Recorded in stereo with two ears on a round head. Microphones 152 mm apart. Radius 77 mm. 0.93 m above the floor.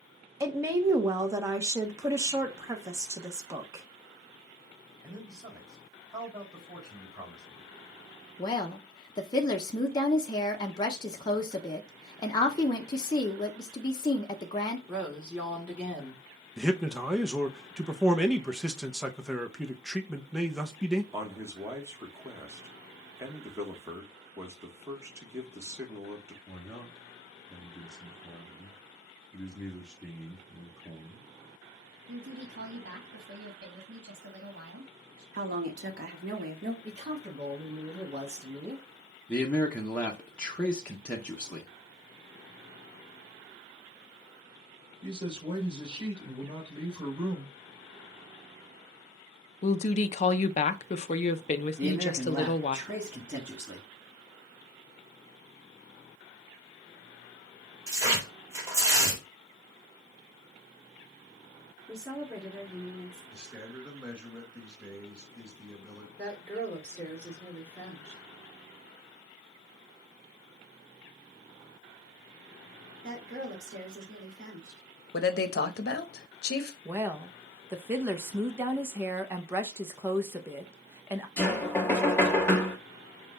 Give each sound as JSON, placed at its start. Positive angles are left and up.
{"t": 0.4, "sound": "a woman speaking", "side_deg": -20, "distance_m": 0.8}
{"t": 5.0, "sound": "a man speaking", "side_deg": -20, "distance_m": 3.0}
{"t": 8.4, "sound": "a woman speaking", "side_deg": 25, "distance_m": 0.6}
{"t": 14.9, "sound": "a woman speaking", "side_deg": -10, "distance_m": 2.0}
{"t": 16.6, "sound": "a man speaking", "side_deg": -5, "distance_m": 0.5}
{"t": 21.1, "sound": "a man speaking", "side_deg": -15, "distance_m": 1.0}
{"t": 26.5, "sound": "a man speaking", "side_deg": 0, "distance_m": 1.9}
{"t": 32.1, "sound": "a woman speaking", "side_deg": -70, "distance_m": 1.3}
{"t": 35.3, "sound": "a woman speaking", "side_deg": -55, "distance_m": 1.1}
{"t": 36.8, "sound": "a man speaking", "side_deg": -35, "distance_m": 1.4}
{"t": 39.3, "sound": "a man speaking", "side_deg": 5, "distance_m": 0.7}
{"t": 45.0, "sound": "a man speaking", "side_deg": -30, "distance_m": 3.0}
{"t": 49.6, "sound": "a woman speaking", "side_deg": 40, "distance_m": 0.5}
{"t": 51.8, "sound": "a man speaking", "side_deg": -10, "distance_m": 2.0}
{"t": 57.9, "sound": "tearing paper", "side_deg": -15, "distance_m": 1.8}
{"t": 61.9, "sound": "a woman speaking", "side_deg": -5, "distance_m": 2.0}
{"t": 63.3, "sound": "a man speaking", "side_deg": -5, "distance_m": 2.0}
{"t": 66.2, "sound": "a woman speaking", "side_deg": -40, "distance_m": 3.0}
{"t": 73.0, "sound": "a woman speaking", "side_deg": -45, "distance_m": 1.6}
{"t": 75.1, "sound": "a woman speaking", "side_deg": 60, "distance_m": 0.8}
{"t": 76.8, "sound": "a woman speaking", "side_deg": -15, "distance_m": 0.6}
{"t": 81.4, "sound": "knocking", "side_deg": 15, "distance_m": 1.4}